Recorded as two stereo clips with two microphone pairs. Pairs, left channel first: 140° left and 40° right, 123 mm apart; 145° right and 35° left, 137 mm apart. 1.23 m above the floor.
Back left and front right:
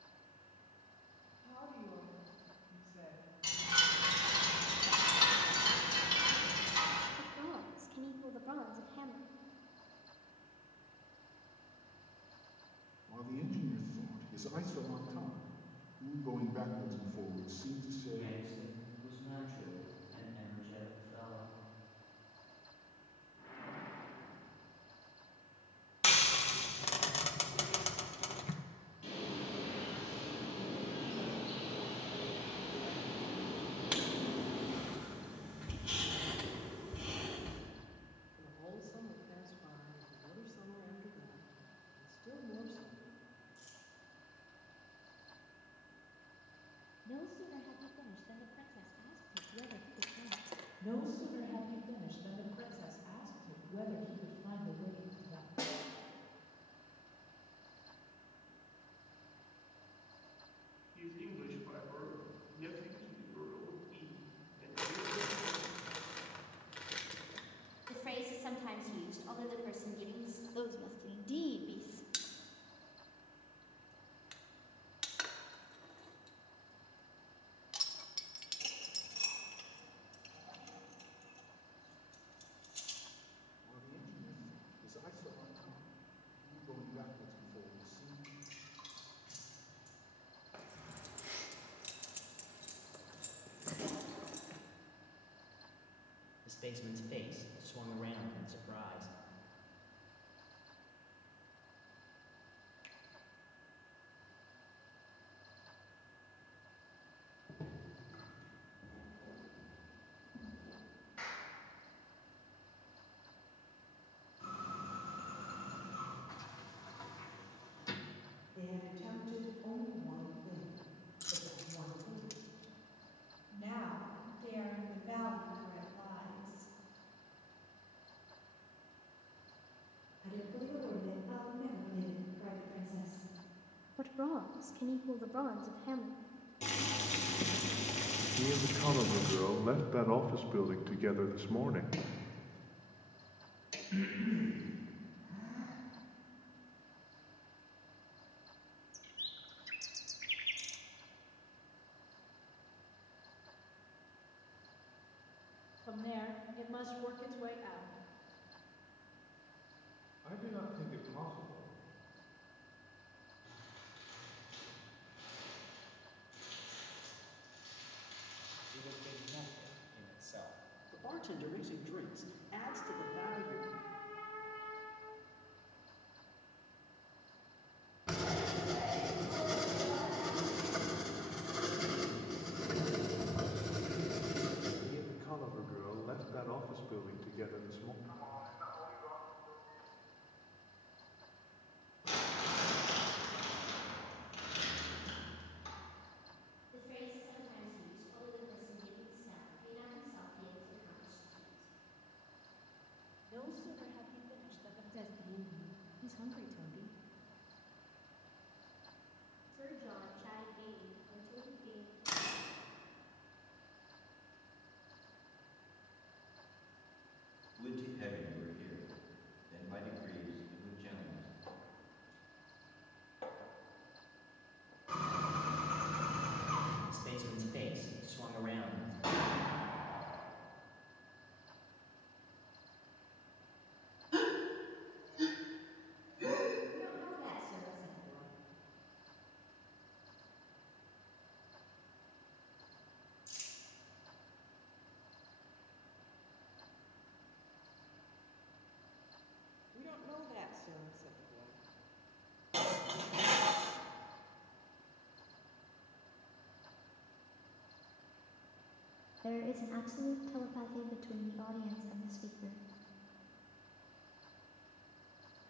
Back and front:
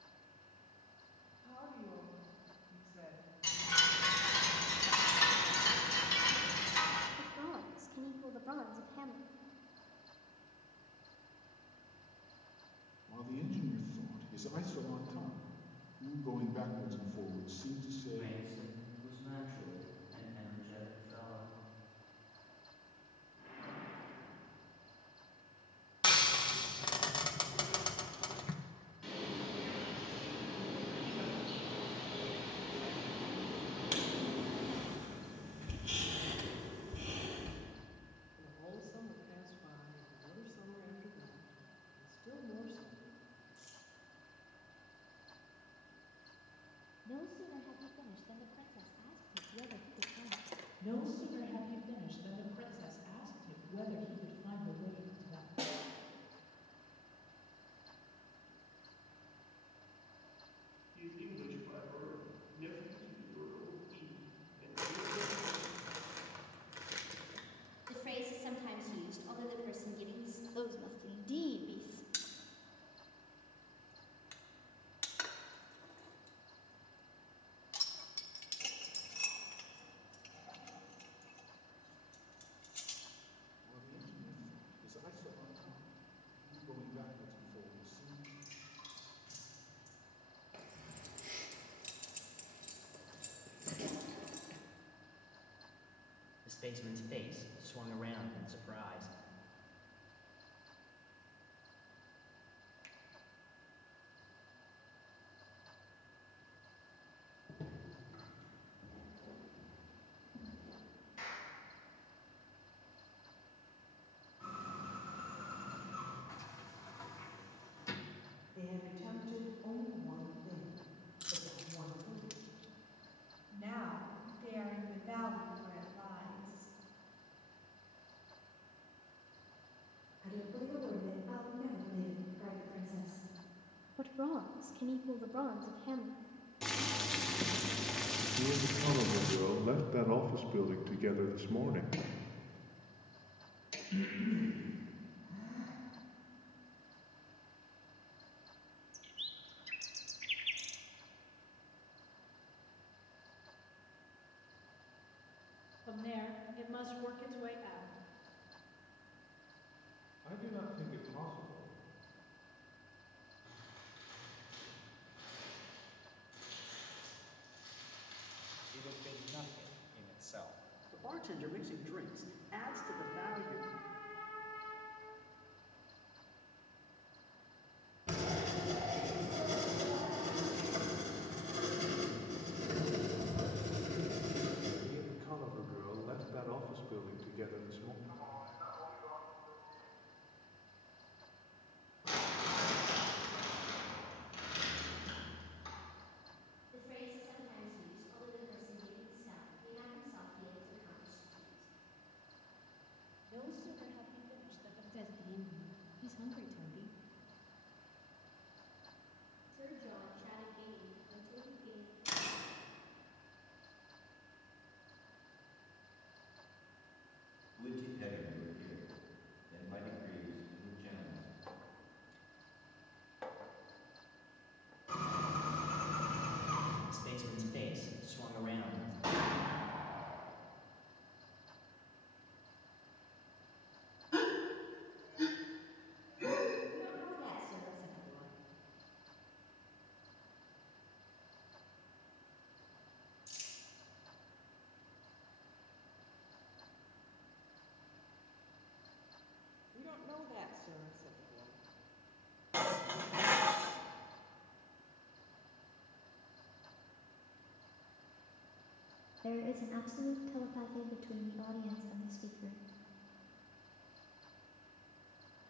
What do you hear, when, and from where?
1.4 s a woman speaking: 165° left, 2 m; by 4.4 s 110° left, 1.2 m
3.4 s a chime: 85° right, 1.9 m
7.2 s a woman speaking: 30° right, 0.8 m
13.1 s a man speaking: 105° right, 1.5 m
18.1 s a man speaking: 140° left, 4 m
23.4 s a whoosh: 165° right, 2.5 m
26.0 s frying: 160° left, 0.5 m
29.0 s a bird: 125° left, 4.5 m
33.9 s writing: 40° left, 2 m
38.4 s a woman speaking: 170° right, 1.8 m
43.5 s crumpling: 120° left, 3.5 m
47.0 s a woman speaking: 165° left, 0.5 m
49.4 s keys jangling: 5° right, 0.5 m
50.8 s a woman speaking: 155° right, 3.5 m
55.6 s a snare drum: 75° left, 1.5 m
61.0 s a man speaking: 50° left, 4 m
64.8 s crumpling: 75° left, 1.0 m
67.9 s a woman speaking: 35° left, 2.5 m
70.5 s a woman speaking: 170° left, 0.8 m
72.1 s a pop: 120° right, 0.8 m
78.6 s cutlery clinking: 75° right, 1.5 m
83.6 s a man speaking: 75° left, 1.6 m
88.2 s dripping: 125° right, 3 m
90.5 s keys jangling: 30° left, 0.7 m
96.5 s a man speaking: 135° left, 1.9 m
102.8 s a finger snap: 100° left, 0.7 m
107.5 s footsteps: 160° right, 2 m; by 110.8 s straight behind, 4.5 m
111.2 s a clap: 140° right, 5 m
114.4 s a bird: 115° left, 5 m
116.3 s a sliding door: 165° left, 0.6 m
118.5 s a woman speaking: straight behind, 2.5 m
121.2 s a dropped coin: 110° left, 0.6 m
123.5 s a woman speaking: 110° left, 3 m
130.2 s a woman speaking: 135° left, 4 m
134.0 s a woman speaking: 10° left, 0.5 m
136.6 s boiling: 130° left, 0.9 m
138.4 s a man speaking: 35° left, 0.8 m
141.9 s chopping: 95° right, 2 m
143.9 s breathing: 105° right, 4.5 m
148.9 s a bird: 20° left, 0.5 m
155.9 s a woman speaking: 165° right, 1.6 m
160.2 s a man speaking: 150° right, 3.5 m
163.4 s crumpling: 165° left, 5 m
168.7 s a man speaking: 55° right, 1.2 m
170.9 s a man speaking: 110° left, 1.3 m
172.6 s a trumpet: 160° left, 2.5 m
178.1 s writing: 45° left, 2.5 m
184.8 s a man speaking: 80° left, 1.2 m
188.0 s a man speaking: 60° left, 2 m
192.0 s crumpling: 165° left, 3.5 m
196.7 s a woman speaking: 135° left, 4 m
203.3 s a woman speaking: 30° left, 1.7 m
204.9 s a woman speaking: 110° right, 1.1 m
209.5 s a woman speaking: 30° left, 2.5 m
212.1 s a camera shutter: 170° right, 2 m
217.6 s a man speaking: 135° right, 4.5 m
221.5 s a clink: 125° left, 0.9 m
224.9 s a bird: 120° right, 2.5 m
226.9 s a man speaking: 115° right, 3 m
229.0 s a gunshot: 95° left, 3 m
234.1 s a gasp: 80° right, 1.7 m
236.7 s a woman speaking: 100° right, 3 m
243.3 s crumpling: 70° left, 3.5 m
249.7 s a woman speaking: 15° right, 1.0 m
252.5 s dishes clattering: 40° right, 0.5 m
259.2 s a woman speaking: 160° right, 0.8 m